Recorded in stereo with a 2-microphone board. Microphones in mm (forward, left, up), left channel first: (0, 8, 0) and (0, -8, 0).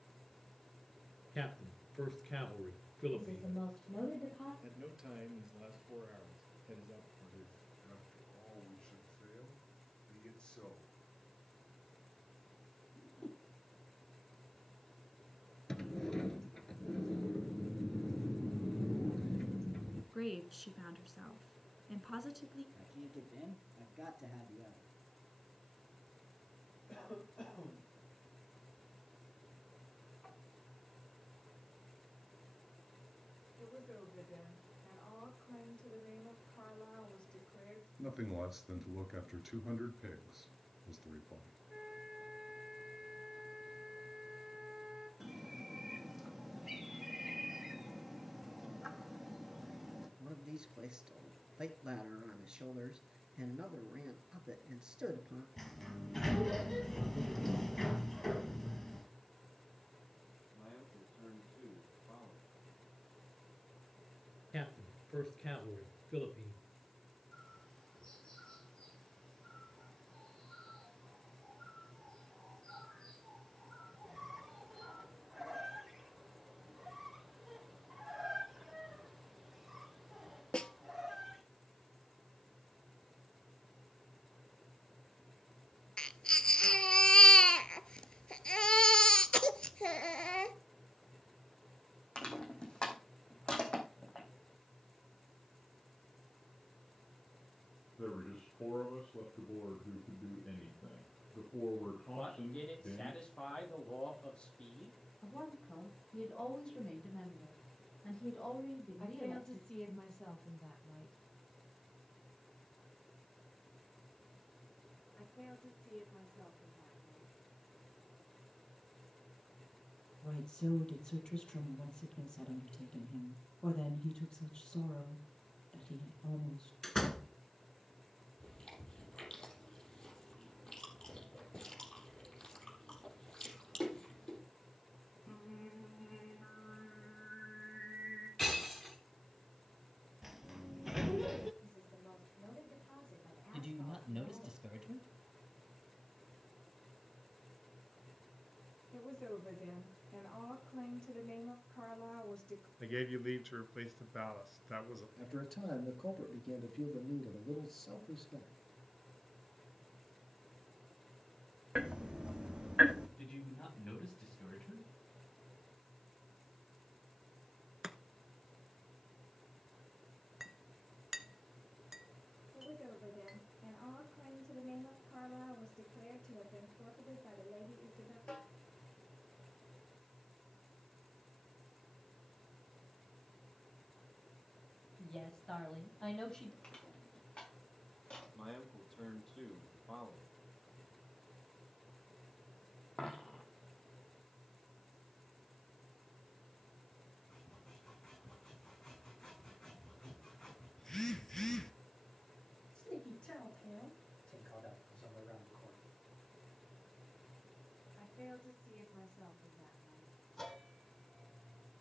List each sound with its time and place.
1.4 s a man speaking: 10° left (ahead or behind), 2 m
3.1 s a woman speaking: 45° left (ahead or behind), 4.5 m
4.6 s a man speaking: 40° right (ahead or behind), 2.5 m
7.2 s a man speaking: 65° left (ahead or behind), 5.5 m
13.0 s a whoosh: 55° left (ahead or behind), 0.8 m
15.7 s a sliding door: 30° left (ahead or behind), 1.2 m
20.1 s a woman speaking: 5° right (ahead or behind), 1.1 m
22.8 s a man speaking: 35° right (ahead or behind), 2.5 m
26.9 s a cough: 80° left, 8 m
30.2 s tapping: 80° left, 7 m
33.6 s a woman speaking: 65° left (ahead or behind), 6.5 m
38.0 s a man speaking: 15° right (ahead or behind), 2 m
41.7 s a flute: 40° right (ahead or behind), 1.2 m
45.2 s a bird: 20° right (ahead or behind), 1.7 m
50.2 s a man speaking: 45° right (ahead or behind), 2 m
55.6 s a sliding door: 10° left (ahead or behind), 3.5 m
60.5 s a man speaking: 70° left (ahead or behind), 8.5 m
64.5 s a man speaking: 30° left (ahead or behind), 1.8 m
67.3 s a bird: 50° left (ahead or behind), 5.5 m
74.0 s a squeak: centre (ahead or behind), 2.5 m
80.5 s a snare drum: 60° left (ahead or behind), 0.8 m
86.0 s a baby crying: 60° left (ahead or behind), 0.6 m
92.2 s crushing: 60° left (ahead or behind), 3 m
98.0 s a man speaking: 70° left (ahead or behind), 3.5 m
102.2 s a man speaking: 70° left (ahead or behind), 4 m
105.2 s a woman speaking: 60° left (ahead or behind), 7 m
109.0 s a woman speaking: 50° left (ahead or behind), 3.5 m
115.1 s a woman speaking: 65° left (ahead or behind), 9.5 m
120.2 s a woman speaking: 55° left (ahead or behind), 4 m
126.8 s a door slam: 25° left (ahead or behind), 1.3 m
128.4 s chewing: 50° left (ahead or behind), 4 m
135.3 s singing: 60° left (ahead or behind), 3 m
138.4 s breaking glass: 30° left (ahead or behind), 3.5 m
140.2 s a sliding door: 10° right (ahead or behind), 0.7 m
141.6 s a woman speaking: 75° left (ahead or behind), 6 m
143.5 s a man speaking: 45° right (ahead or behind), 2.5 m
148.9 s a woman speaking: 50° left (ahead or behind), 3.5 m
152.8 s a man speaking: 5° right (ahead or behind), 1.2 m
155.2 s a man speaking: 15° left (ahead or behind), 2.5 m
161.8 s ticking: 75° right (ahead or behind), 1.4 m
163.2 s a man speaking: 50° left (ahead or behind), 9.5 m
167.8 s chopping: 35° right (ahead or behind), 0.8 m
170.4 s a clink: 20° right (ahead or behind), 0.8 m
172.5 s a woman speaking: 45° left (ahead or behind), 2.5 m
178.3 s a snare drum: 50° left (ahead or behind), 5.5 m
185.0 s a woman speaking: 45° left (ahead or behind), 4 m
186.6 s crushing: 80° left, 8.5 m
188.3 s a man speaking: 25° left (ahead or behind), 3.5 m
193.0 s a dropped coin: 70° left (ahead or behind), 2 m
197.3 s sawing: 40° left (ahead or behind), 6.5 m
200.8 s a phone buzzing: 20° left (ahead or behind), 0.8 m
202.8 s a man speaking: 65° left (ahead or behind), 7 m
207.9 s a woman speaking: 60° left (ahead or behind), 6.5 m
210.4 s a bell: 30° left (ahead or behind), 3 m